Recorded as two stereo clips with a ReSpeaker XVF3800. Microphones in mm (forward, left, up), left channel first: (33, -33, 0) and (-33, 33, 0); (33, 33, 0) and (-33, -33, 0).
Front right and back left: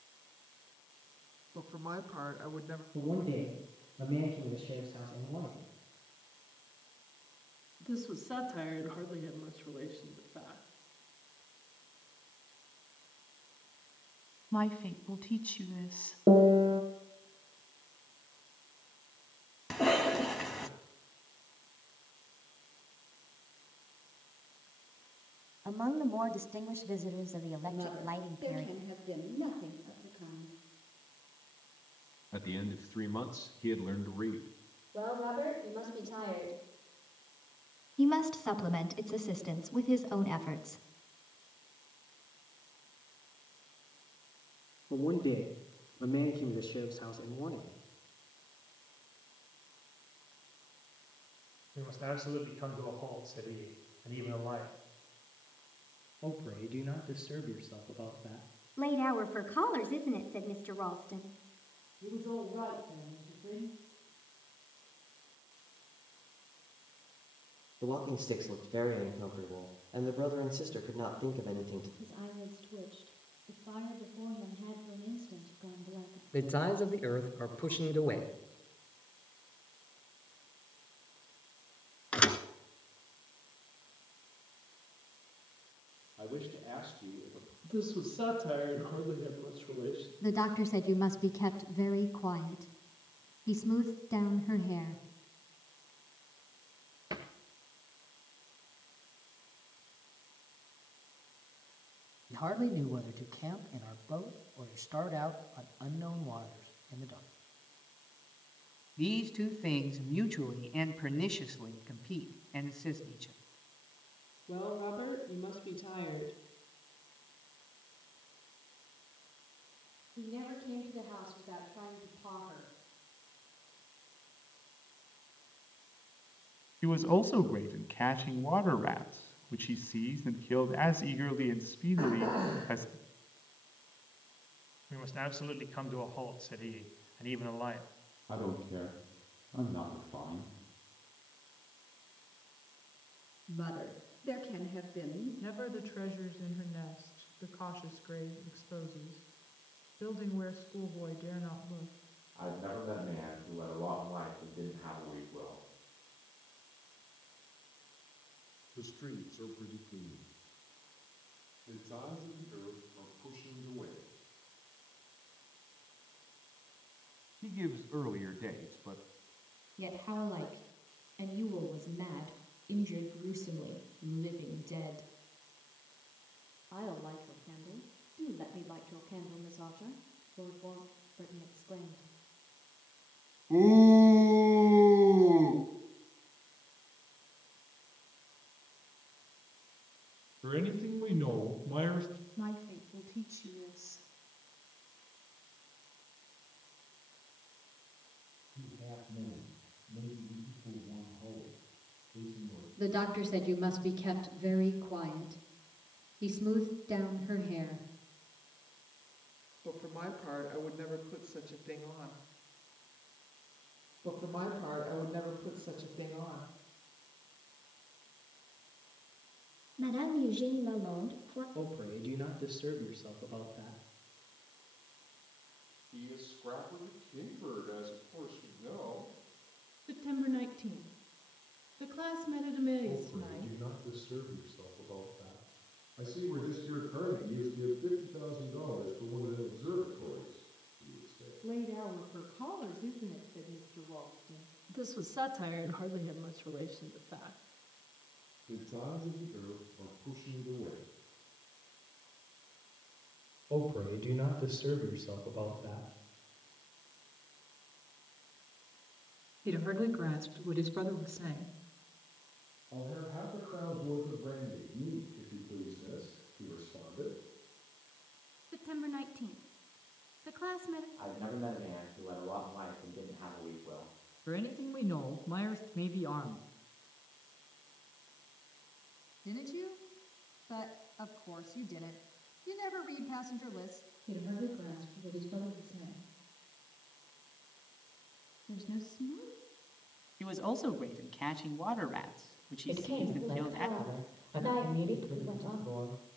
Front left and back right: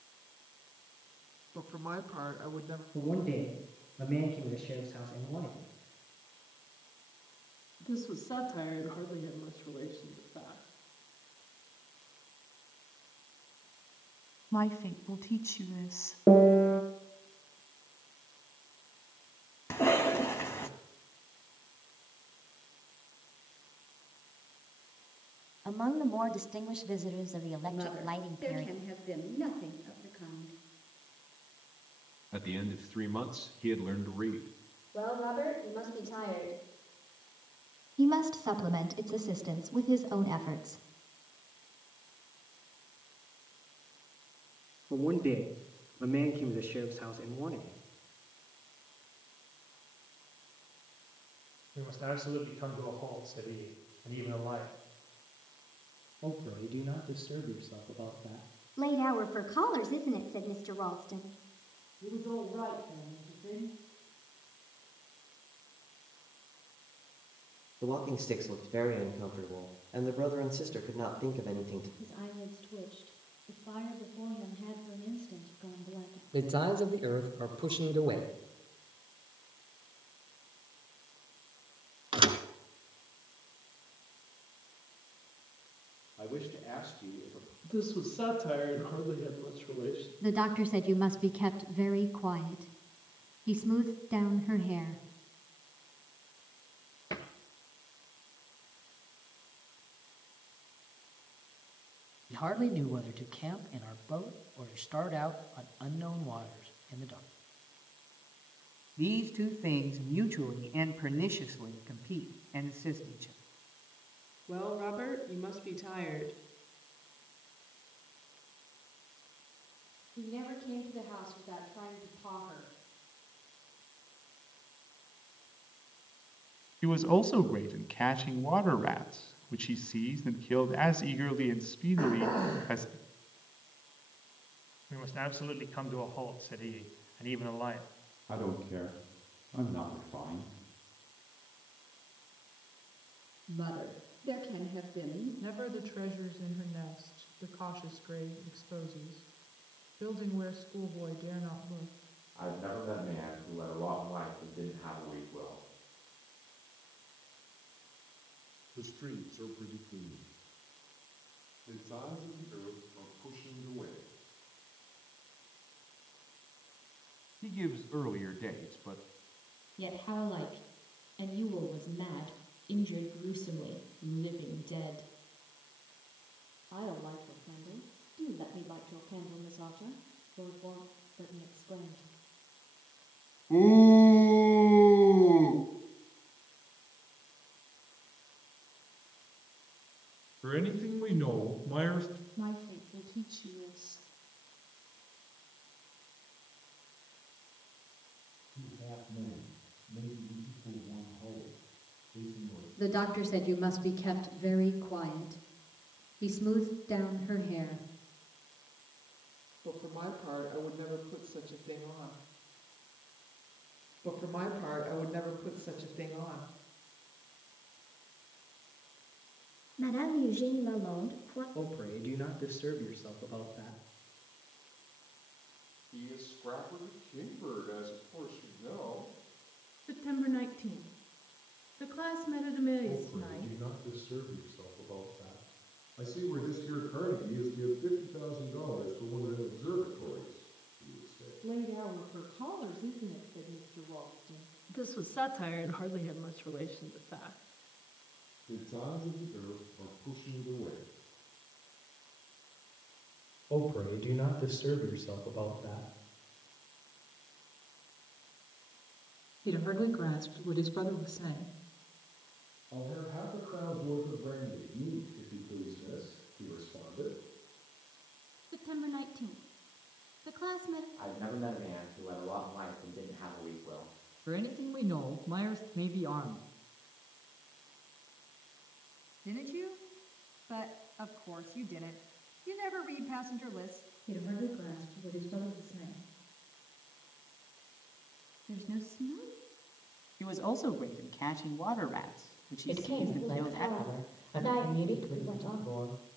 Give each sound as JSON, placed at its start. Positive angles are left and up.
{"t": 1.5, "sound": "a woman speaking", "azimuth_deg": 145, "distance_m": 1.7}
{"t": 2.9, "sound": "a man speaking", "azimuth_deg": 130, "distance_m": 4.0}
{"t": 7.8, "sound": "a woman speaking", "azimuth_deg": 50, "distance_m": 1.6}
{"t": 14.5, "sound": "a woman speaking", "azimuth_deg": 15, "distance_m": 1.1}
{"t": 16.3, "sound": "a piano", "azimuth_deg": 120, "distance_m": 2.0}
{"t": 19.7, "sound": "a cough", "azimuth_deg": 45, "distance_m": 1.5}
{"t": 25.6, "sound": "a woman speaking", "azimuth_deg": 155, "distance_m": 1.2}
{"t": 27.7, "sound": "a woman speaking", "azimuth_deg": 130, "distance_m": 4.0}
{"t": 32.3, "sound": "a man speaking", "azimuth_deg": -60, "distance_m": 1.4}
{"t": 34.9, "sound": "a woman speaking", "azimuth_deg": 105, "distance_m": 8.5}
{"t": 38.0, "sound": "a woman speaking", "azimuth_deg": -130, "distance_m": 2.0}
{"t": 44.9, "sound": "a man speaking", "azimuth_deg": -65, "distance_m": 2.5}
{"t": 51.8, "sound": "a man speaking", "azimuth_deg": 180, "distance_m": 6.5}
{"t": 56.2, "sound": "a man speaking", "azimuth_deg": -145, "distance_m": 3.0}
{"t": 58.8, "sound": "a woman speaking", "azimuth_deg": 20, "distance_m": 1.5}
{"t": 62.0, "sound": "a woman speaking", "azimuth_deg": 125, "distance_m": 9.0}
{"t": 67.8, "sound": "a man speaking", "azimuth_deg": 165, "distance_m": 4.0}
{"t": 72.0, "sound": "a woman speaking", "azimuth_deg": 125, "distance_m": 4.5}
{"t": 76.3, "sound": "a man speaking", "azimuth_deg": -115, "distance_m": 2.5}
{"t": 82.1, "sound": "a thud", "azimuth_deg": -120, "distance_m": 1.0}
{"t": 86.2, "sound": "a man speaking", "azimuth_deg": 105, "distance_m": 6.0}
{"t": 87.6, "sound": "a woman speaking", "azimuth_deg": 125, "distance_m": 5.5}
{"t": 90.2, "sound": "a woman speaking", "azimuth_deg": -70, "distance_m": 1.6}
{"t": 97.1, "sound": "a cupboard door", "azimuth_deg": 95, "distance_m": 1.5}
{"t": 102.3, "sound": "a man speaking", "azimuth_deg": 150, "distance_m": 1.3}
{"t": 109.0, "sound": "a man speaking", "azimuth_deg": -125, "distance_m": 1.3}
{"t": 114.5, "sound": "a woman speaking", "azimuth_deg": -45, "distance_m": 2.5}
{"t": 120.2, "sound": "a woman speaking", "azimuth_deg": 125, "distance_m": 9.0}
{"t": 126.8, "sound": "a man speaking", "azimuth_deg": -15, "distance_m": 1.1}
{"t": 132.0, "sound": "throat clearing", "azimuth_deg": 125, "distance_m": 9.0}
{"t": 134.9, "sound": "a man speaking", "azimuth_deg": 15, "distance_m": 1.2}
{"t": 138.3, "sound": "a man speaking", "azimuth_deg": 160, "distance_m": 4.5}
{"t": 143.5, "sound": "a woman speaking", "azimuth_deg": -130, "distance_m": 2.5}
{"t": 145.4, "sound": "a woman speaking", "azimuth_deg": -105, "distance_m": 2.5}
{"t": 152.3, "sound": "a man speaking", "azimuth_deg": 150, "distance_m": 8.0}
{"t": 158.8, "sound": "a man speaking", "azimuth_deg": -90, "distance_m": 2.5}
{"t": 161.7, "sound": "a man speaking", "azimuth_deg": 145, "distance_m": 9.0}
{"t": 167.4, "sound": "a man speaking", "azimuth_deg": 105, "distance_m": 1.0}
{"t": 169.8, "sound": "a woman speaking", "azimuth_deg": 85, "distance_m": 4.0}
{"t": 176.7, "sound": "a woman speaking", "azimuth_deg": -160, "distance_m": 4.0}
{"t": 183.5, "sound": "a shout", "azimuth_deg": 100, "distance_m": 1.6}
{"t": 190.4, "sound": "a man speaking", "azimuth_deg": 135, "distance_m": 3.0}
{"t": 192.4, "sound": "a woman speaking", "azimuth_deg": -170, "distance_m": 3.0}
{"t": 198.6, "sound": "a man speaking", "azimuth_deg": 105, "distance_m": 9.0}
{"t": 202.8, "sound": "a woman speaking", "azimuth_deg": 100, "distance_m": 3.5}
{"t": 209.6, "sound": "a woman speaking", "azimuth_deg": -145, "distance_m": 3.5}
{"t": 214.0, "sound": "a woman speaking", "azimuth_deg": 155, "distance_m": 4.5}
{"t": 219.8, "sound": "a woman speaking", "azimuth_deg": 105, "distance_m": 2.5}
{"t": 221.6, "sound": "a man speaking", "azimuth_deg": 110, "distance_m": 3.5}
{"t": 225.9, "sound": "a man speaking", "azimuth_deg": 120, "distance_m": 6.5}
{"t": 229.9, "sound": "a woman speaking", "azimuth_deg": 110, "distance_m": 3.5}
{"t": 232.8, "sound": "a man speaking", "azimuth_deg": 160, "distance_m": 8.5}
{"t": 236.0, "sound": "a man speaking", "azimuth_deg": 100, "distance_m": 9.0}
{"t": 241.4, "sound": "a woman speaking", "azimuth_deg": -155, "distance_m": 4.0}
{"t": 244.7, "sound": "a woman speaking", "azimuth_deg": 115, "distance_m": 1.4}
{"t": 248.5, "sound": "a man speaking", "azimuth_deg": 85, "distance_m": 5.0}
{"t": 253.5, "sound": "a man speaking", "azimuth_deg": 100, "distance_m": 5.0}
{"t": 259.4, "sound": "a woman speaking", "azimuth_deg": 80, "distance_m": 2.5}
{"t": 262.7, "sound": "a man speaking", "azimuth_deg": 180, "distance_m": 7.0}
{"t": 268.5, "sound": "a woman speaking", "azimuth_deg": -160, "distance_m": 1.9}
{"t": 271.0, "sound": "a man speaking", "azimuth_deg": 170, "distance_m": 9.5}
{"t": 274.3, "sound": "a man speaking", "azimuth_deg": -100, "distance_m": 1.8}
{"t": 279.2, "sound": "a woman speaking", "azimuth_deg": -75, "distance_m": 1.9}
{"t": 284.1, "sound": "a woman speaking", "azimuth_deg": 105, "distance_m": 4.0}
{"t": 288.5, "sound": "a woman speaking", "azimuth_deg": -75, "distance_m": 2.5}
{"t": 290.2, "sound": "a man speaking", "azimuth_deg": 40, "distance_m": 1.3}
{"t": 292.7, "sound": "a woman speaking", "azimuth_deg": 95, "distance_m": 4.5}